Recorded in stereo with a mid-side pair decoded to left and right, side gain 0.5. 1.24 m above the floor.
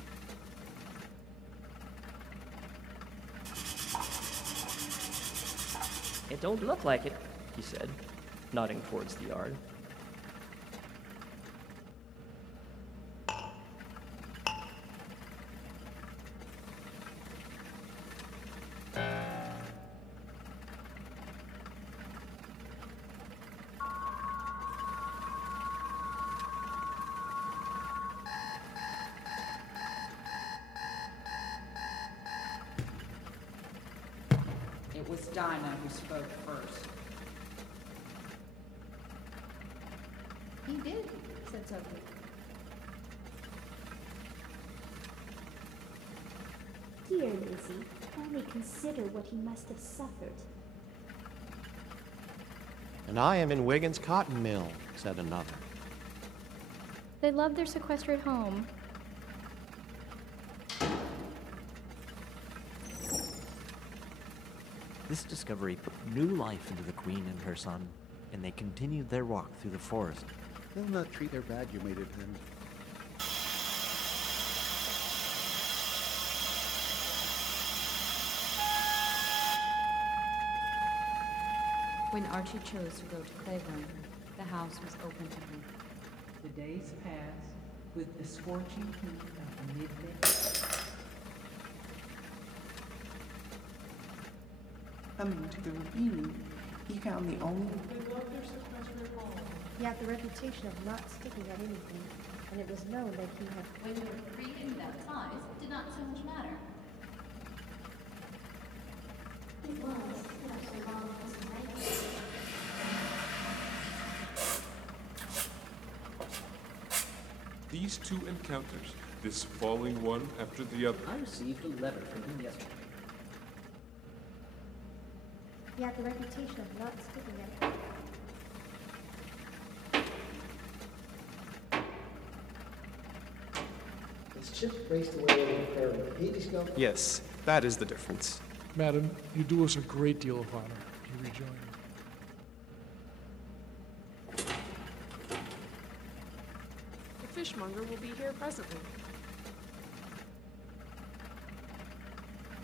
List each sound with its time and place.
3.5 s cutlery clinking: 45° right, 2.5 m
6.3 s a man speaking: 15° right, 1.1 m
13.3 s a clink: 40° left, 1.6 m
19.0 s a piano: 55° left, 3 m
23.8 s an alarm: 50° left, 6 m
28.2 s an alarm clock: 65° left, 2.5 m
32.8 s a thud: 30° left, 4.5 m
34.9 s a woman speaking: 65° left, 3 m
40.7 s a woman speaking: 65° left, 2.5 m
47.0 s a woman speaking: 45° right, 1.2 m
53.1 s a man speaking: 45° right, 0.6 m
57.2 s a woman speaking: 70° right, 0.7 m
60.7 s a door slam: 50° left, 3 m
62.8 s a whoosh: 25° left, 1.4 m
65.1 s a man speaking: 25° left, 0.6 m
70.8 s a man speaking: 65° left, 0.5 m
73.2 s a hiss: 50° right, 6 m
78.6 s a flute: 60° right, 2.5 m
82.1 s a woman speaking: 15° left, 2 m
86.4 s a woman speaking: 40° right, 2.5 m
90.2 s breaking glass: 10° left, 2.5 m
95.2 s a woman speaking: 15° left, 3 m
97.9 s a woman speaking: 65° left, 9.5 m
99.8 s a woman speaking: 60° right, 1.4 m
103.8 s a woman speaking: 70° left, 9.5 m
109.6 s a woman speaking: 65° left, 10 m
111.8 s a toilet flushing: 65° left, 10 m
114.4 s a squeak: 45° right, 2.5 m
117.7 s a man speaking: 40° right, 1.4 m
121.0 s a man speaking: 15° left, 2.5 m
125.8 s a woman speaking: 65° left, 2.5 m
127.6 s hammering: 55° right, 1.9 m
134.3 s a man speaking: 65° left, 4.5 m
136.8 s a man speaking: 50° left, 0.7 m
138.8 s a man speaking: 60° right, 0.7 m
144.3 s a rattle: 15° right, 3.5 m
147.2 s a woman speaking: 20° left, 0.9 m